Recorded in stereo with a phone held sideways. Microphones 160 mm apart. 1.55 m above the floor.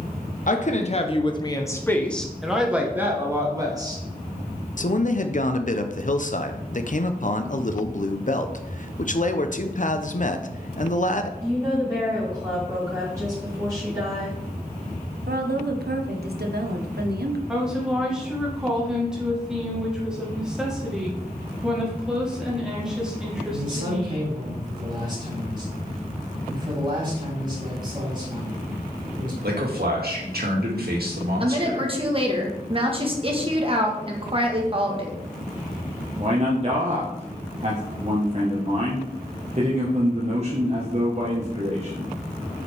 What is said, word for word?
I couldn't have you with me in space, and I'd like that a lot less. So when they had gone a bit up the hillside, they came upon a little blue belt, which lay where two paths met, and the lad... You know the burial club broke up just before she died? For although the perfect is developed from the emperor. I was obliged to recall him to a theme which was of necessity, one of close and anxious interest. The sun came for the last time, and for the last time this light saw the sun. Like a flash, he turned and faced the monster. A minute or two later, Malchus issued out and quietly followed it. Why not die? Asked one friend of mine, hitting upon the notion as though by inspiration.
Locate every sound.
0.5 s a woman speaking: 55° left (ahead or behind), 1.1 m; by 4.0 s 25° right (ahead or behind), 1.8 m
4.8 s a man speaking: 55° left (ahead or behind), 0.7 m
11.4 s a woman speaking: 20° right (ahead or behind), 3 m
15.3 s a woman speaking: 85° right, 1.0 m
17.5 s a woman speaking: 5° right (ahead or behind), 1.5 m
23.5 s a man speaking: 30° right (ahead or behind), 4 m
29.4 s a man speaking: 75° right (ahead or behind), 2 m
31.4 s a woman speaking: 35° right (ahead or behind), 1.5 m
36.2 s a man speaking: 40° right (ahead or behind), 1.3 m